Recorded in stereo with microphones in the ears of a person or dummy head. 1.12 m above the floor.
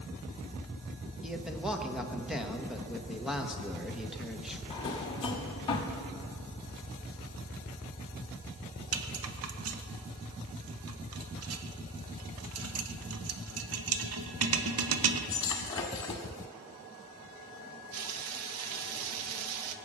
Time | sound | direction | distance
1.2 | a man speaking | centre (ahead or behind) | 1.3 m
4.7 | a drawer | 30° left (ahead or behind) | 1.5 m
8.9 | a rattle | 80° right | 1.2 m
15.3 | breaking glass | 25° left (ahead or behind) | 1.6 m
17.9 | frying | 80° right | 0.9 m